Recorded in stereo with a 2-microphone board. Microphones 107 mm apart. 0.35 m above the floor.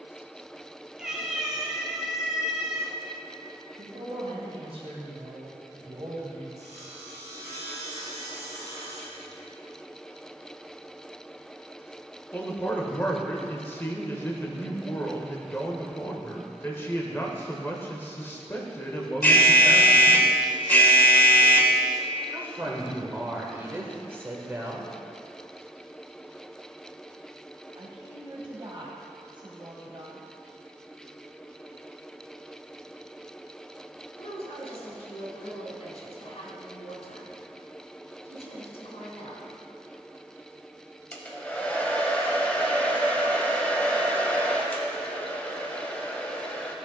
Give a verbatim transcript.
On the part of Margaret, it seemed as if a new world had dawned upon her that she had not so much as suspected a moment's capacity. "How funny you are, Edith," said Belle. "I came here to die," said Wobblegum. "No intelligence like you and little adventures will happen in your time. Teach them to Cornell."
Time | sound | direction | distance
1.0 | a cat meowing | 5° right (ahead or behind) | 1.5 m
3.8 | a man speaking | 55° right (ahead or behind) | 2.5 m
6.6 | sawing | 85° right | 2.5 m
12.3 | a man speaking | 20° left (ahead or behind) | 1.0 m
19.2 | an alarm | 15° left (ahead or behind) | 0.7 m
22.3 | a woman speaking | 20° right (ahead or behind) | 1.2 m
27.8 | a woman speaking | 45° right (ahead or behind) | 2.0 m
34.1 | a woman speaking | 60° left (ahead or behind) | 3 m
41.1 | a hair dryer | 15° left (ahead or behind) | 0.9 m